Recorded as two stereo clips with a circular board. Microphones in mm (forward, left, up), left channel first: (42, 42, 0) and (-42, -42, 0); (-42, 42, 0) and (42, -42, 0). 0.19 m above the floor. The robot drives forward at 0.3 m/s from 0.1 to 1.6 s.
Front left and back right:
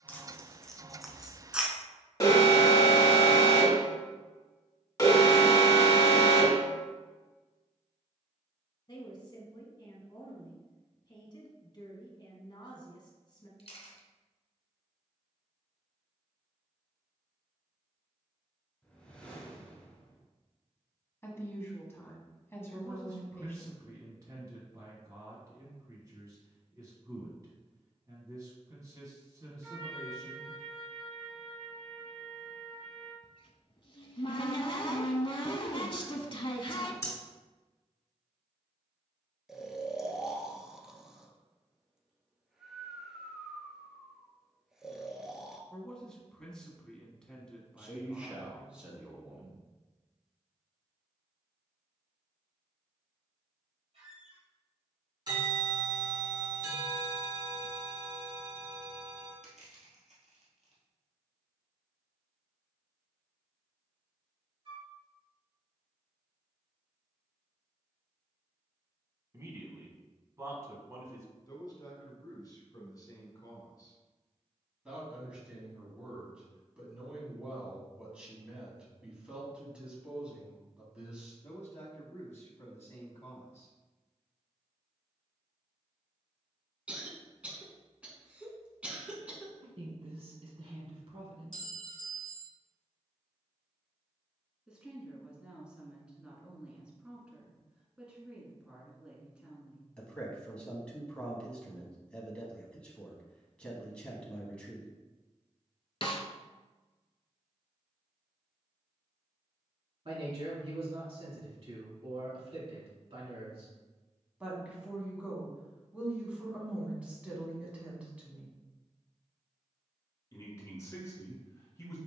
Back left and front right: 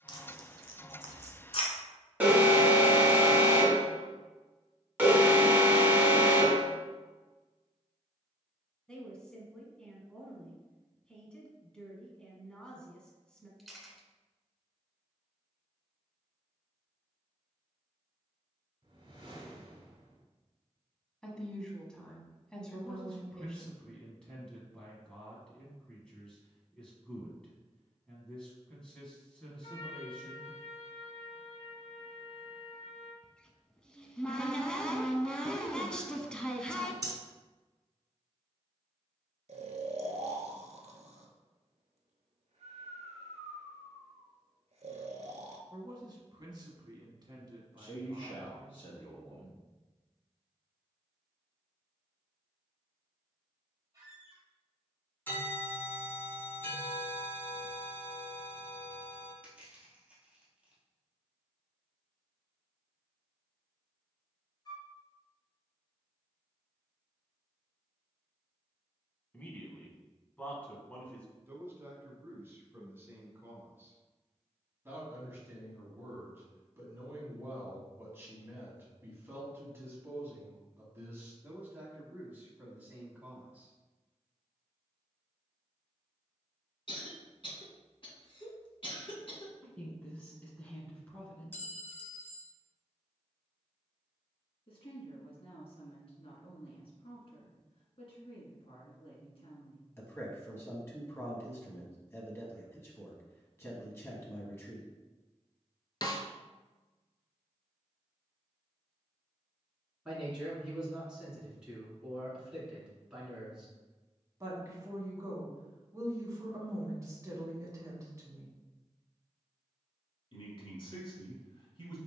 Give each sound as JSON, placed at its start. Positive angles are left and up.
{"t": 0.1, "sound": "tearing paper", "azimuth_deg": 110, "distance_m": 0.6}
{"t": 2.2, "sound": "an alarm", "azimuth_deg": 15, "distance_m": 1.6}
{"t": 8.9, "sound": "a woman speaking", "azimuth_deg": 55, "distance_m": 1.3}
{"t": 13.6, "sound": "a camera shutter", "azimuth_deg": 45, "distance_m": 1.1}
{"t": 18.8, "sound": "a whoosh", "azimuth_deg": -35, "distance_m": 1.6}
{"t": 21.2, "sound": "a woman speaking", "azimuth_deg": 65, "distance_m": 1.0}
{"t": 22.7, "sound": "a man speaking", "azimuth_deg": -150, "distance_m": 1.7}
{"t": 29.6, "sound": "a trumpet", "azimuth_deg": 135, "distance_m": 1.9}
{"t": 33.2, "sound": "a cupboard door", "azimuth_deg": 55, "distance_m": 0.5}
{"t": 37.0, "sound": "breathing", "azimuth_deg": -5, "distance_m": 1.6}
{"t": 39.5, "sound": "snoring", "azimuth_deg": -50, "distance_m": 0.7}
{"t": 45.7, "sound": "a man speaking", "azimuth_deg": -35, "distance_m": 1.2}
{"t": 47.8, "sound": "a man speaking", "azimuth_deg": 150, "distance_m": 2.0}
{"t": 53.9, "sound": "a squeak", "azimuth_deg": -110, "distance_m": 2.0}
{"t": 55.3, "sound": "a bell", "azimuth_deg": -160, "distance_m": 2.0}
{"t": 59.4, "sound": "crushing", "azimuth_deg": -125, "distance_m": 1.7}
{"t": 64.7, "sound": "a flute", "azimuth_deg": -175, "distance_m": 0.9}
{"t": 69.3, "sound": "a man speaking", "azimuth_deg": -165, "distance_m": 1.5}
{"t": 71.5, "sound": "a man speaking", "azimuth_deg": 10, "distance_m": 1.3}
{"t": 74.8, "sound": "a man speaking", "azimuth_deg": -65, "distance_m": 1.6}
{"t": 81.4, "sound": "a man speaking", "azimuth_deg": 10, "distance_m": 1.2}
{"t": 86.9, "sound": "a cough", "azimuth_deg": 145, "distance_m": 1.5}
{"t": 89.6, "sound": "a woman speaking", "azimuth_deg": -150, "distance_m": 1.8}
{"t": 91.5, "sound": "a clink", "azimuth_deg": 70, "distance_m": 1.2}
{"t": 94.7, "sound": "a woman speaking", "azimuth_deg": 145, "distance_m": 1.8}
{"t": 100.0, "sound": "a man speaking", "azimuth_deg": 110, "distance_m": 1.0}
{"t": 106.0, "sound": "a snare drum", "azimuth_deg": 80, "distance_m": 0.6}
{"t": 110.0, "sound": "a man speaking", "azimuth_deg": -125, "distance_m": 2.0}
{"t": 114.4, "sound": "a woman speaking", "azimuth_deg": -65, "distance_m": 1.5}
{"t": 120.3, "sound": "a man speaking", "azimuth_deg": 105, "distance_m": 1.9}